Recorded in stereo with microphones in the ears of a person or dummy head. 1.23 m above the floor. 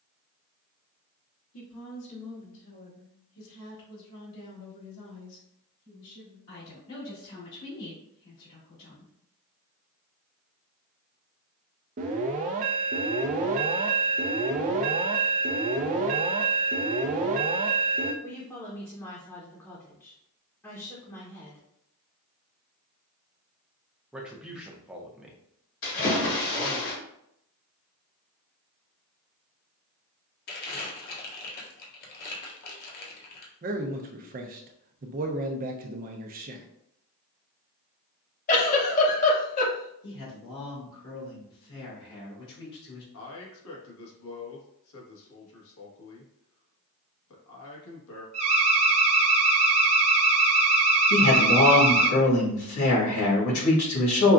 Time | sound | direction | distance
1.5 | a woman speaking | 70° left (ahead or behind) | 1.2 m
6.5 | a woman speaking | 75° left (ahead or behind) | 1.9 m
12.0 | an alarm | 35° right (ahead or behind) | 0.5 m
18.2 | a woman speaking | 5° left (ahead or behind) | 0.9 m
24.1 | a man speaking | 5° right (ahead or behind) | 0.6 m
25.8 | a splash | 70° left (ahead or behind) | 2 m
30.5 | crumpling | 55° left (ahead or behind) | 1.3 m
33.6 | a man speaking | 40° right (ahead or behind) | 0.6 m
38.5 | a giggle | 40° left (ahead or behind) | 0.8 m
40.0 | a man speaking | 60° left (ahead or behind) | 1.7 m
43.1 | a man speaking | 85° left | 1.4 m
48.3 | an alarm | 35° right (ahead or behind) | 0.9 m
51.1 | a man speaking | 75° left (ahead or behind) | 1.7 m